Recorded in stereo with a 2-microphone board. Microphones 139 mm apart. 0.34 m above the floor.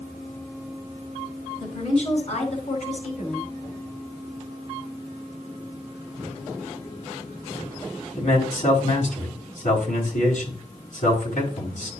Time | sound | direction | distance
1.6 | a woman speaking | 55° left (ahead or behind) | 3.5 m
8.2 | a man speaking | 70° left (ahead or behind) | 4 m